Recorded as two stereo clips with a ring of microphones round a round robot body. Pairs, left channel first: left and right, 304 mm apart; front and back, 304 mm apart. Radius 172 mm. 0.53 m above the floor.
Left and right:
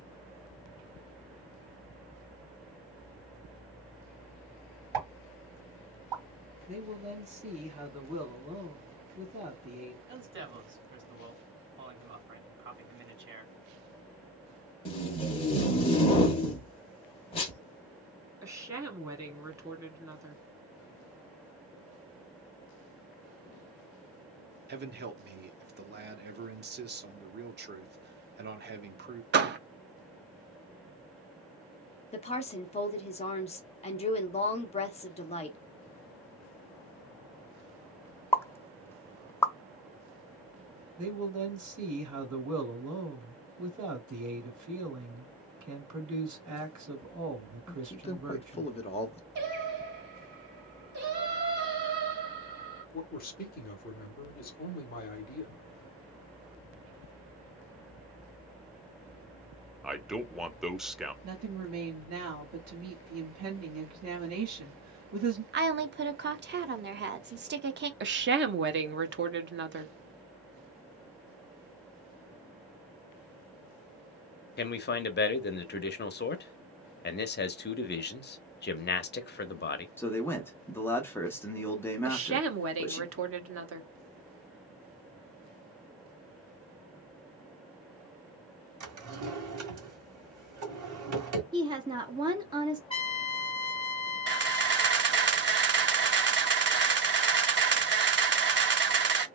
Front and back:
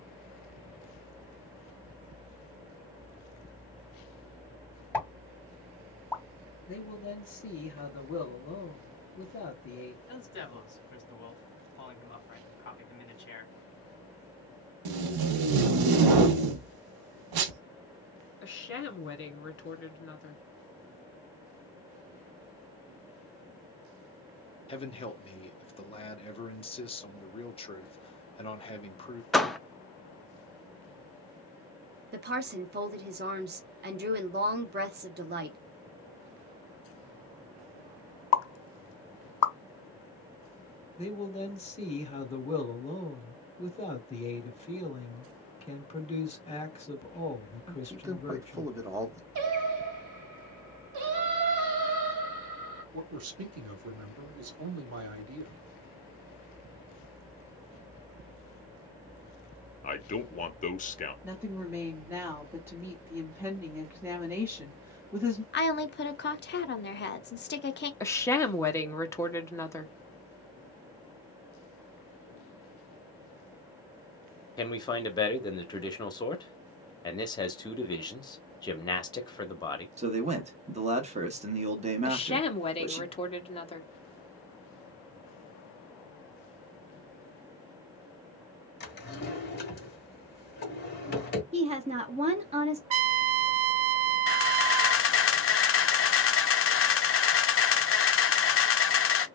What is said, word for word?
They will then see how the will alone, without the aid. Those devils, cursed the wolf, pulling him upright and propping him in a chair. A sham wedding, retorted another. Heaven help me if the lad ever insists on the real truth and on having proof. The parson folded his arms and drew in long breaths of delight. They will then see how the will alone, without the aid of feeling, can produce acts of all the Christian virtue. Keep them quite full of it all. What we're speaking of, remember, is only my idea. I don't want those scouts. Nothing remained now but to meet the impending examination with his... I only put a cocked hat on their heads and stick a cake... A sham wedding, retorted another. Can we find a better than the traditional sort? And this has two divisions, gymnastic for the body. So they went, the lad first and the old dame after. A sham wedding, she... retorted another. He has not one honest...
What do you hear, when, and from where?
4.9 s a pop: 85° right, 2 m
6.7 s a man speaking: 30° right, 1.7 m
10.1 s a man speaking: 45° right, 2 m
14.8 s tape being pulled: 165° left, 0.7 m
18.4 s a woman speaking: 15° right, 1.5 m
24.7 s a man speaking: 60° right, 1.1 m
29.3 s a door slam: 90° right, 0.6 m
32.1 s a woman speaking: 145° left, 0.8 m
38.3 s a pop: 10° left, 0.6 m
41.0 s a man speaking: 70° right, 2 m
47.7 s a man speaking: 120° left, 0.7 m
49.4 s singing: 150° right, 1.2 m
52.9 s a man speaking: 145° left, 1.1 m
59.8 s a man speaking: 5° right, 0.7 m
61.2 s a woman speaking: 100° right, 1.2 m
65.5 s a woman speaking: 45° right, 0.9 m
68.0 s a woman speaking: 75° right, 0.8 m
74.6 s a man speaking: 65° left, 0.7 m
80.0 s a man speaking: 160° left, 0.8 m
82.0 s a woman speaking: 65° right, 0.9 m
88.8 s a drawer: 60° right, 1.6 m
91.5 s a woman speaking: 145° right, 0.8 m
92.9 s a trumpet: 165° left, 0.5 m
94.3 s a camera shutter: 40° right, 0.8 m